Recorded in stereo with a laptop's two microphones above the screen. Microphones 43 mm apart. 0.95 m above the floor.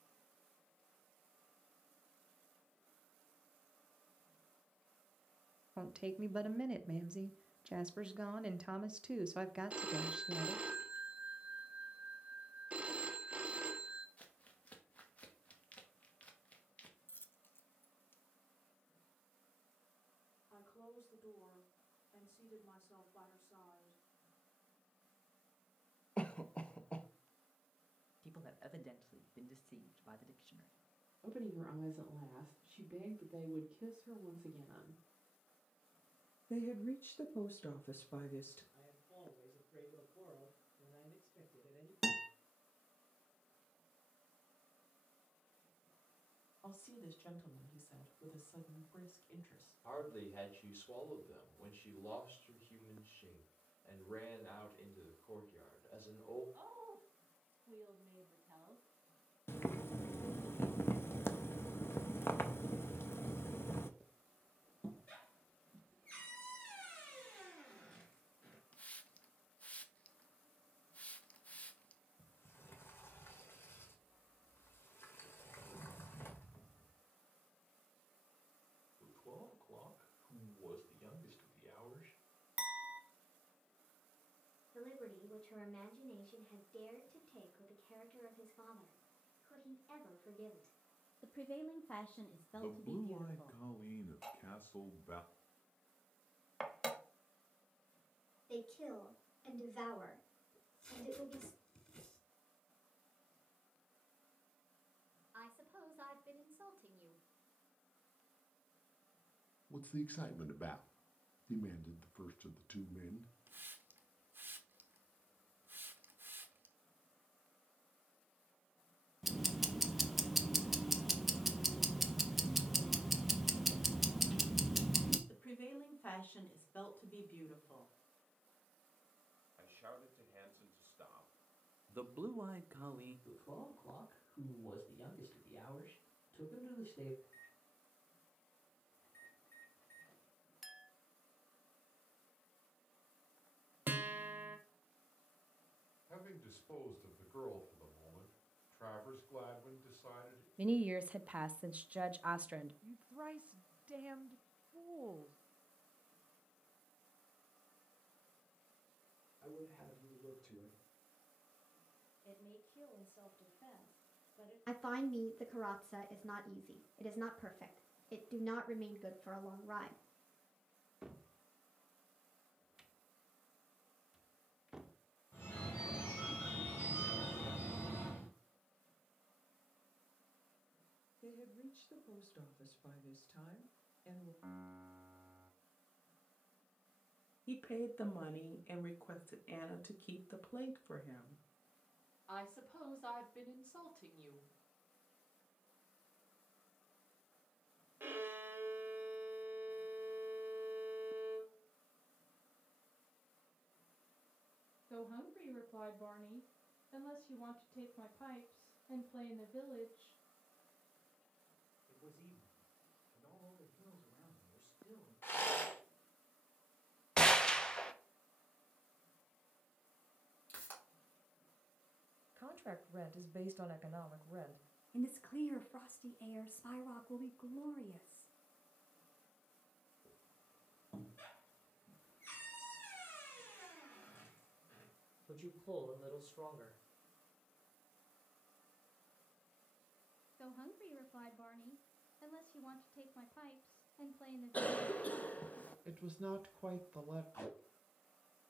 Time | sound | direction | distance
5.8 | a woman speaking | 20° right (ahead or behind) | 0.6 m
9.7 | a phone ringing | 30° right (ahead or behind) | 0.8 m
14.2 | crumpling | 35° left (ahead or behind) | 1.4 m
17.1 | a dropped coin | 60° left (ahead or behind) | 0.7 m
20.5 | a woman speaking | 70° left (ahead or behind) | 4 m
26.2 | a cough | 30° left (ahead or behind) | 0.8 m
28.2 | a man speaking | 10° left (ahead or behind) | 1.0 m
31.2 | a woman speaking | 20° right (ahead or behind) | 1.8 m
36.5 | a woman speaking | 60° left (ahead or behind) | 1.1 m
38.7 | a man speaking | 40° left (ahead or behind) | 2.5 m
42.0 | a guitar | centre (ahead or behind) | 0.7 m
46.6 | a woman speaking | 60° left (ahead or behind) | 1.9 m
49.8 | a man speaking | 50° left (ahead or behind) | 3.5 m
56.5 | a woman speaking | 55° right (ahead or behind) | 1.7 m
59.5 | boiling | 75° left (ahead or behind) | 0.6 m
64.0 | a squeak | 30° left (ahead or behind) | 3.5 m
68.7 | a hiss | 35° left (ahead or behind) | 0.6 m
72.2 | a sliding door | 70° left (ahead or behind) | 1.2 m
79.0 | a man speaking | 25° left (ahead or behind) | 4 m
82.6 | a clink | 25° right (ahead or behind) | 1.0 m
84.7 | a woman speaking | 20° left (ahead or behind) | 3 m
91.2 | a woman speaking | 35° left (ahead or behind) | 0.5 m
92.5 | a man speaking | 55° left (ahead or behind) | 0.6 m
94.2 | cutlery clinking | 10° left (ahead or behind) | 0.9 m
98.5 | a woman speaking | 20° left (ahead or behind) | 3.5 m
100.5 | tape being pulled | 25° left (ahead or behind) | 1.8 m
105.3 | a woman speaking | 45° right (ahead or behind) | 1.5 m
109.7 | a man speaking | 40° left (ahead or behind) | 0.8 m
113.5 | a hiss | 55° right (ahead or behind) | 0.9 m
119.2 | ticking | centre (ahead or behind) | 0.9 m
125.3 | a woman speaking | 45° left (ahead or behind) | 2 m
129.6 | a man speaking | 60° right (ahead or behind) | 1.3 m
131.9 | a man speaking | 50° right (ahead or behind) | 0.8 m
133.2 | a man speaking | 60° left (ahead or behind) | 2 m
137.2 | a microwave | 75° left (ahead or behind) | 3 m
140.6 | a clink | 5° left (ahead or behind) | 1.0 m
143.9 | a guitar | 50° right (ahead or behind) | 1.1 m
146.1 | a man speaking | 75° left (ahead or behind) | 2.5 m
150.6 | a woman speaking | 35° right (ahead or behind) | 0.6 m
152.8 | a woman speaking | 30° right (ahead or behind) | 0.5 m
159.4 | a man speaking | 5° left (ahead or behind) | 3 m
162.2 | a woman speaking | 55° left (ahead or behind) | 2.5 m
164.7 | a woman speaking | 15° left (ahead or behind) | 1.1 m
171.0 | a cupboard door | 10° right (ahead or behind) | 0.5 m
175.3 | a phone ringing | 80° left | 3 m
181.2 | a woman speaking | 40° left (ahead or behind) | 1.4 m
184.4 | a piano | 40° right (ahead or behind) | 0.9 m
187.5 | a woman speaking | 60° left (ahead or behind) | 1.3 m
192.3 | a woman speaking | 30° left (ahead or behind) | 2.5 m
198.0 | a violin | 60° right (ahead or behind) | 1.3 m
204.9 | a woman speaking | 30° left (ahead or behind) | 1.4 m
211.9 | a man speaking | 65° left (ahead or behind) | 3.5 m
215.2 | a rattle | 60° left (ahead or behind) | 1.1 m
217.2 | a gunshot | 20° left (ahead or behind) | 0.7 m
220.5 | a pop | 45° left (ahead or behind) | 3 m
222.4 | a woman speaking | 60° right (ahead or behind) | 0.9 m
224.9 | a woman speaking | 50° left (ahead or behind) | 1.6 m
230.1 | a squeak | 60° left (ahead or behind) | 2.5 m
235.3 | a man speaking | 5° left (ahead or behind) | 0.8 m
240.4 | a woman speaking | 35° left (ahead or behind) | 0.6 m
244.5 | a cough | 40° left (ahead or behind) | 0.7 m
245.8 | a woman speaking | 30° right (ahead or behind) | 0.7 m
247.3 | tape being pulled | 75° left (ahead or behind) | 2.5 m